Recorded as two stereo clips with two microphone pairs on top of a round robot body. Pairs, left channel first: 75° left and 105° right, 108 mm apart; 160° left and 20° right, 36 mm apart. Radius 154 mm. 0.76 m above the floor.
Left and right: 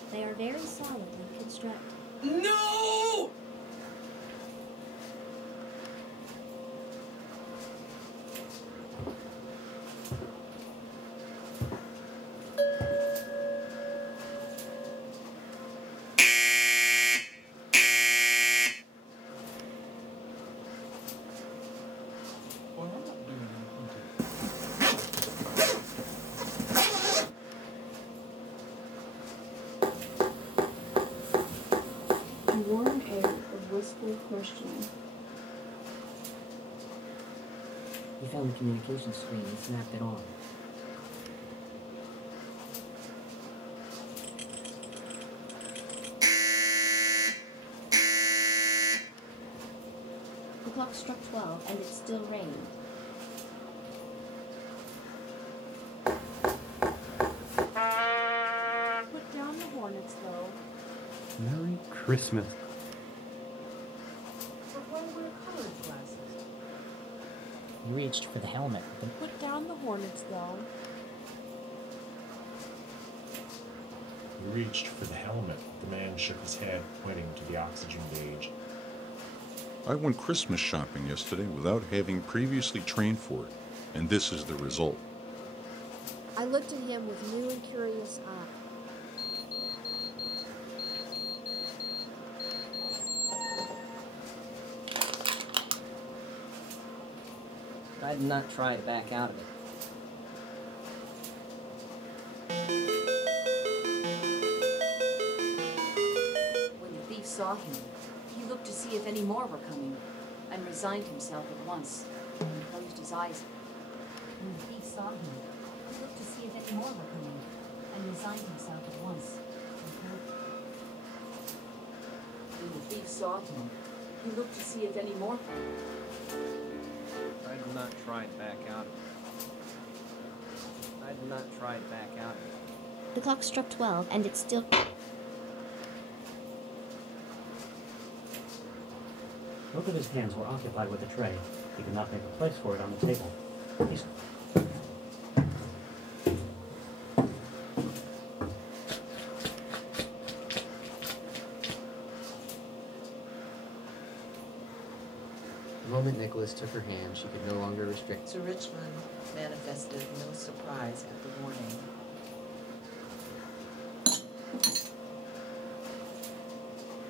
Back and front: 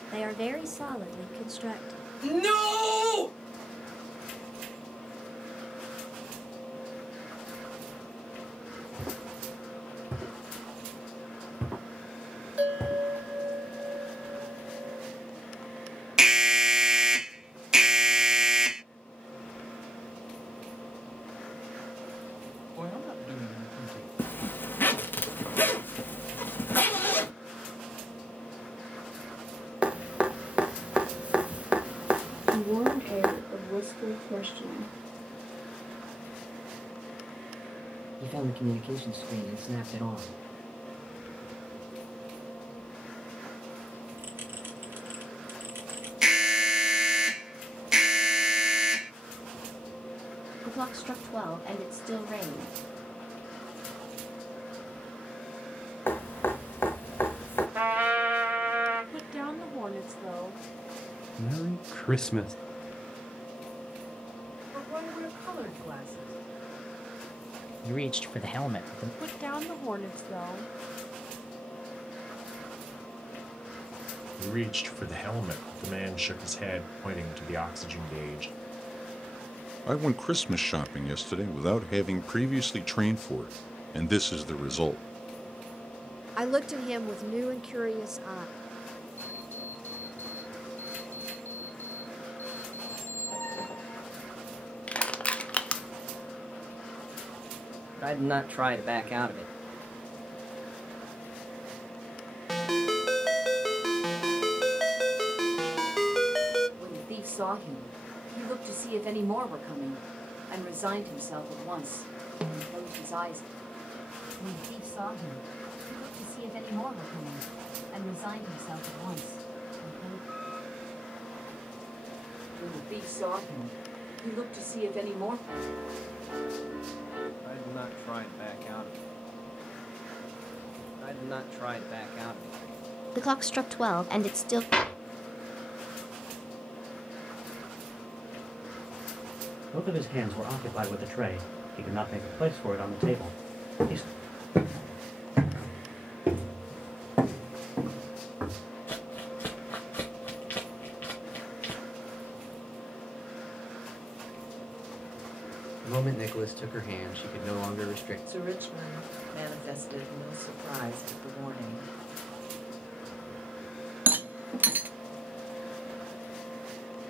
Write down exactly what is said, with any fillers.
They are very solidly constructed. No! He wore an air of wistful questioning. He found the communication screen and snapped it on. The clock struck twelve and it still rained. Put down the hornets, though. Merry Christmas. But why wear colored glasses? You reached for the helmet. Put down the hornets, though. You reached for the helmet. The man shook his head, pointing to the oxygen gauge. I went Christmas shopping yesterday without having previously trained for it, and this is the result. I looked at him with new and curious eyes. I did not try to back out of it. When the thief saw him, he looked to see if any more were coming, and resigned himself at once, and closed his eyes. When the thief saw him, he looked to see if any more were coming, and resigned himself at once, and closed. When the thief saw him, he looked to see if any more. I did not try to back out of it. I did not try to back out of it. The clock struck twelve, and it still... Both of his hands were occupied with a tray. He could not make a place for it on the table. He's... The moment Nicholas took her hand, she could no longer restrict. Sir Richmond manifested no surprise at the warning.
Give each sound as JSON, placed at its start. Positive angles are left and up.
{"t": 0.1, "sound": "a woman speaking", "azimuth_deg": -90, "distance_m": 1.0}
{"t": 2.2, "sound": "a shout", "azimuth_deg": -90, "distance_m": 2.0}
{"t": 9.0, "sound": "footsteps", "azimuth_deg": 5, "distance_m": 2.0}
{"t": 12.6, "sound": "a bell", "azimuth_deg": 15, "distance_m": 2.5}
{"t": 16.2, "sound": "an alarm", "azimuth_deg": 15, "distance_m": 0.6}
{"t": 22.8, "sound": "a woman speaking", "azimuth_deg": -80, "distance_m": 1.4}
{"t": 24.2, "sound": "a zipper", "azimuth_deg": -175, "distance_m": 0.8}
{"t": 29.8, "sound": "dripping", "azimuth_deg": -60, "distance_m": 1.4}
{"t": 32.5, "sound": "a woman speaking", "azimuth_deg": -35, "distance_m": 2.0}
{"t": 38.2, "sound": "a man speaking", "azimuth_deg": 20, "distance_m": 1.8}
{"t": 44.2, "sound": "a bell", "azimuth_deg": -30, "distance_m": 3.0}
{"t": 46.2, "sound": "an alarm", "azimuth_deg": -45, "distance_m": 1.3}
{"t": 50.6, "sound": "a woman speaking", "azimuth_deg": 75, "distance_m": 1.3}
{"t": 56.1, "sound": "dripping", "azimuth_deg": 180, "distance_m": 1.3}
{"t": 57.8, "sound": "a trumpet", "azimuth_deg": 10, "distance_m": 2.0}
{"t": 59.1, "sound": "a woman speaking", "azimuth_deg": 35, "distance_m": 1.9}
{"t": 61.4, "sound": "a man speaking", "azimuth_deg": 80, "distance_m": 0.8}
{"t": 64.7, "sound": "a woman speaking", "azimuth_deg": -35, "distance_m": 3.0}
{"t": 67.8, "sound": "a man speaking", "azimuth_deg": -130, "distance_m": 0.6}
{"t": 69.2, "sound": "a woman speaking", "azimuth_deg": 100, "distance_m": 0.8}
{"t": 74.4, "sound": "a man speaking", "azimuth_deg": -100, "distance_m": 1.4}
{"t": 79.9, "sound": "a man speaking", "azimuth_deg": 40, "distance_m": 0.5}
{"t": 86.4, "sound": "a woman speaking", "azimuth_deg": -50, "distance_m": 0.5}
{"t": 89.2, "sound": "an alarm clock", "azimuth_deg": 135, "distance_m": 1.2}
{"t": 92.8, "sound": "a squeak", "azimuth_deg": 180, "distance_m": 1.0}
{"t": 94.9, "sound": "crushing", "azimuth_deg": -140, "distance_m": 0.8}
{"t": 98.0, "sound": "a man speaking", "azimuth_deg": -55, "distance_m": 1.1}
{"t": 102.5, "sound": "a ringtone", "azimuth_deg": -110, "distance_m": 0.6}
{"t": 106.8, "sound": "a woman speaking", "azimuth_deg": -10, "distance_m": 1.9}
{"t": 112.4, "sound": "a snare drum", "azimuth_deg": 30, "distance_m": 0.5}
{"t": 114.4, "sound": "a woman speaking", "azimuth_deg": -70, "distance_m": 3.0}
{"t": 120.3, "sound": "a squeak", "azimuth_deg": -90, "distance_m": 2.0}
{"t": 122.6, "sound": "a woman speaking", "azimuth_deg": -30, "distance_m": 3.5}
{"t": 125.5, "sound": "a piano", "azimuth_deg": -5, "distance_m": 1.8}
{"t": 127.4, "sound": "a man speaking", "azimuth_deg": 165, "distance_m": 1.0}
{"t": 131.0, "sound": "a man speaking", "azimuth_deg": -20, "distance_m": 1.0}
{"t": 133.2, "sound": "a woman speaking", "azimuth_deg": -120, "distance_m": 0.5}
{"t": 134.7, "sound": "a clap", "azimuth_deg": 90, "distance_m": 1.2}
{"t": 139.7, "sound": "a man speaking", "azimuth_deg": -50, "distance_m": 1.5}
{"t": 143.0, "sound": "footsteps", "azimuth_deg": -130, "distance_m": 1.1}
{"t": 148.9, "sound": "crumpling", "azimuth_deg": 175, "distance_m": 0.5}
{"t": 155.8, "sound": "a man speaking", "azimuth_deg": 105, "distance_m": 1.2}
{"t": 158.3, "sound": "a woman speaking", "azimuth_deg": -10, "distance_m": 2.0}
{"t": 164.1, "sound": "a rattle", "azimuth_deg": -55, "distance_m": 0.7}